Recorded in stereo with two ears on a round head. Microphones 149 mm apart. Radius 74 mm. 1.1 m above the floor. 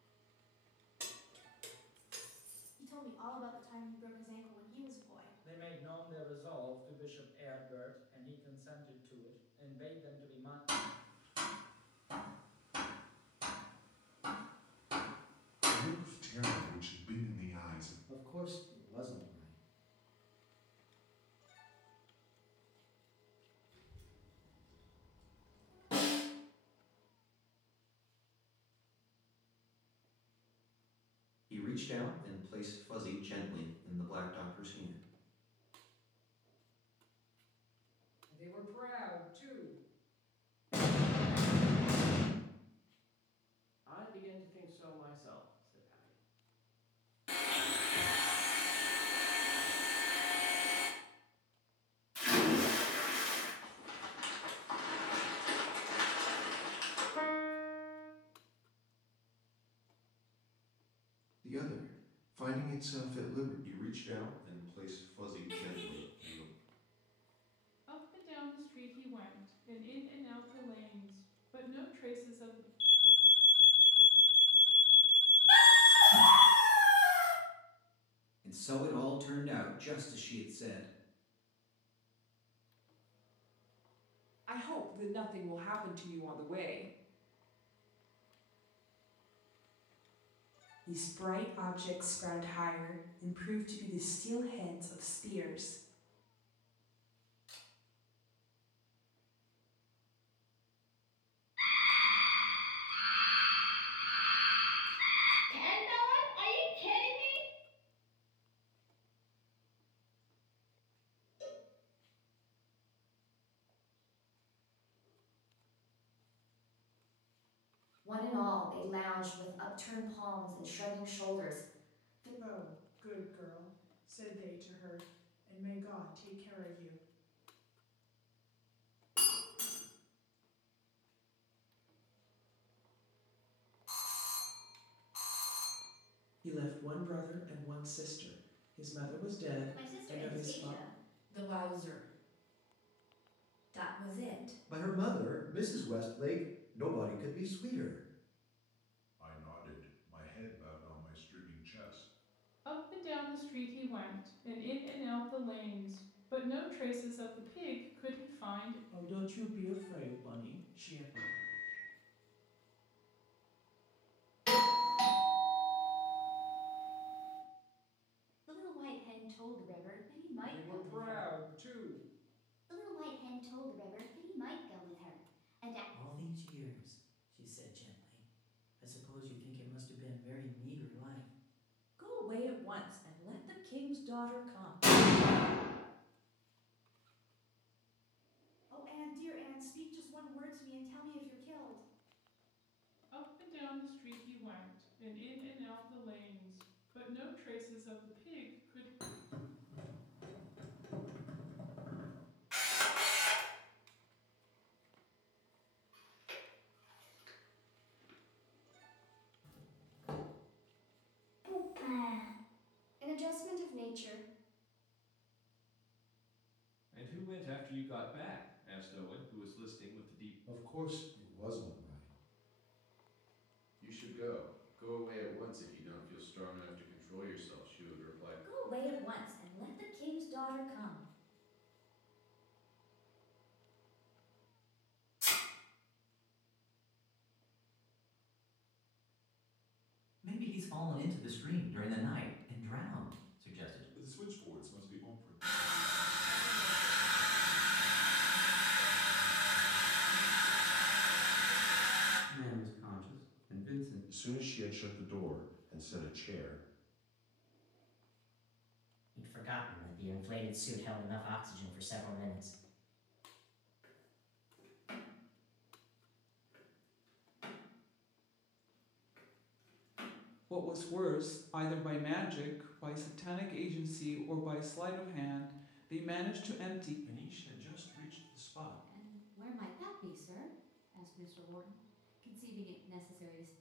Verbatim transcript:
He told me all about the time he broke his ankle when he was a boy. They made known their resolve to Bishop Eadbert, and he consented to it, and bade them to be mindful. The look of terror which had been in the eyes of... Of course it wasn't right. He reached out and placed Fuzzy gently in the Black Doctor's hand. They were proud, too. I begin to think so myself, said The other, finding itself at liberty, reached out and placed Fuzzy gently in the... Up and down the street he went, and in and out the lanes, but no traces of the... And so it all turned out just as she had said. I hope that nothing will happen to you on the way. These bright objects sprouted higher and proved to be the steel heads of spears. Ten dollars? Are you kidding me? One and all, they lounged with upturned palms and shrugging shoulders. Oh, good girl, said they to her, and may God take care of you. He left one brother and one sister. His mother was dead. My sister and his father. The Wowzer. That was it. By her mother, Missus Westlake, nobody could be sweeter. I nodded, my head bowed on my streaming chest. Up and down the street he went, and in and out the lanes, but no traces of the pig could he find. Oh, don't you be afraid, Bunny, she echoed. The little white hen told the Reverend that he might go with her. They were proud, too. The little white hen told the Reverend that he might go with her. And at all these years, she said gently, I suppose you think it must have been a very meager life. Go away at once and let the king's daughter come. Oh, Anne, dear Anne, speak just one word to me and tell me if you're killed. Up and down the street he went, and in and out the lanes, but no traces of the pig could... An adjustment of nature. And who went after you got back? Asked Owen, who was listening with the deep... Of course it wasn't right. You should go. Go away at once if you don't feel strong enough to control yourself, she would reply. Go away at once and let the king's daughter come. Maybe he's fallen into the stream during the night and drowned, suggested. The switchboards must be open. The man was conscious, and Vincent... As soon as she had shut the door and set a chair... He'd forgotten that the inflated suit held enough oxygen for several minutes. What was worse, either by magic, by satanic agency, or by sleight of hand, they managed to empty... Anish had just reached the spot. And where might that be, sir? Asked Mister Wharton, conceiving it necessary to...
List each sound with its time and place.
1.0 s keys jangling: 15° right (ahead or behind), 0.6 m; by 2.7 s 70° right (ahead or behind), 0.8 m
2.8 s a woman speaking: 20° left (ahead or behind), 1.1 m
5.4 s a man speaking: 70° left (ahead or behind), 1.8 m
10.7 s tapping: 30° right (ahead or behind), 0.8 m
15.7 s a man speaking: 25° left (ahead or behind), 1.2 m
18.1 s a man speaking: 5° right (ahead or behind), 1.3 m
23.7 s a child speaking: 75° right (ahead or behind), 0.9 m
25.9 s a snare drum: 30° left (ahead or behind), 1.4 m
31.5 s a man speaking: 40° left (ahead or behind), 1.4 m
38.3 s a woman speaking: 50° left (ahead or behind), 1.7 m
40.7 s an explosion: 10° left (ahead or behind), 0.5 m
43.9 s a woman speaking: 65° left (ahead or behind), 1.1 m
47.3 s a blender: 35° left (ahead or behind), 0.6 m
52.1 s a splash: 5° left (ahead or behind), 1.8 m
53.6 s a rattle: 20° left (ahead or behind), 1.0 m
57.1 s a piano: 15° left (ahead or behind), 0.8 m
61.4 s a man speaking: centre (ahead or behind), 1.4 m
63.6 s a man speaking: 50° right (ahead or behind), 1.2 m
65.5 s a giggle: 40° left (ahead or behind), 1.5 m
67.9 s a woman speaking: 15° left (ahead or behind), 0.7 m
72.8 s an alarm: 40° left (ahead or behind), 0.6 m
75.5 s laughter: 45° left (ahead or behind), 1.3 m
78.4 s a man speaking: 40° left (ahead or behind), 0.8 m
84.5 s a woman speaking: 50° right (ahead or behind), 0.5 m
90.9 s a woman speaking: 65° left (ahead or behind), 1.5 m
97.5 s a camera shutter: 70° left (ahead or behind), 1.8 m
101.6 s a scream: 70° left (ahead or behind), 1.8 m
105.5 s a shout: 45° left (ahead or behind), 0.9 m
111.4 s a cowbell: 80° left, 1.6 m
118.0 s a woman speaking: 60° left (ahead or behind), 1.4 m
122.4 s a woman speaking: 55° left (ahead or behind), 1.7 m
129.2 s breaking glass: 10° left (ahead or behind), 0.9 m
133.9 s a doorbell: 40° left (ahead or behind), 0.7 m
136.4 s a woman speaking: 20° right (ahead or behind), 0.6 m
139.7 s a woman speaking: 35° left (ahead or behind), 1.3 m
141.3 s a woman speaking: 70° left (ahead or behind), 1.9 m
144.7 s a man speaking: 5° left (ahead or behind), 1.0 m
149.2 s a man speaking: 30° left (ahead or behind), 1.4 m
152.7 s a woman speaking: 20° left (ahead or behind), 0.7 m
158.9 s a woman speaking: 45° left (ahead or behind), 0.8 m
161.1 s a microwave: 20° right (ahead or behind), 0.8 m
164.5 s a doorbell: 5° left (ahead or behind), 0.9 m
168.5 s a woman speaking: 35° left (ahead or behind), 0.9 m
170.4 s a woman speaking: 20° right (ahead or behind), 0.7 m
172.7 s a woman speaking: 5° right (ahead or behind), 1.1 m
175.9 s a man speaking: 50° left (ahead or behind), 1.1 m
182.0 s a woman speaking: 25° right (ahead or behind), 0.6 m
184.8 s an explosion: 35° left (ahead or behind), 1.5 m
188.7 s a woman speaking: 75° left (ahead or behind), 1.7 m
193.1 s a woman speaking: 70° left (ahead or behind), 1.9 m
199.0 s a thud: 30° left (ahead or behind), 0.6 m
202.5 s a camera shutter: 5° right (ahead or behind), 0.7 m
205.9 s chewing: 35° right (ahead or behind), 0.6 m
209.4 s a doorbell: centre (ahead or behind), 0.6 m
211.4 s a child speaking: 65° left (ahead or behind), 1.3 m
213.0 s a woman speaking: 45° right (ahead or behind), 0.7 m
216.9 s a man speaking: 5° left (ahead or behind), 1.2 m
220.5 s a man speaking: 25° right (ahead or behind), 1.0 m
223.8 s a man speaking: 55° right (ahead or behind), 0.8 m
228.4 s a woman speaking: 60° left (ahead or behind), 1.7 m
235.2 s a thud: 60° left (ahead or behind), 1.8 m
240.2 s a man speaking: 35° left (ahead or behind), 1.7 m
243.9 s a man speaking: 15° left (ahead or behind), 1.5 m
245.4 s crushing: centre (ahead or behind), 1.1 m
252.3 s a man speaking: 80° left, 1.0 m
254.1 s a man speaking: 30° right (ahead or behind), 0.9 m
259.1 s a man speaking: 65° left (ahead or behind), 1.8 m
263.8 s a drawer: 20° left (ahead or behind), 0.9 m
270.5 s a woman speaking: 5° left (ahead or behind), 0.5 m
277.1 s a man speaking: 40° left (ahead or behind), 0.9 m
278.9 s a woman speaking: 65° right (ahead or behind), 0.7 m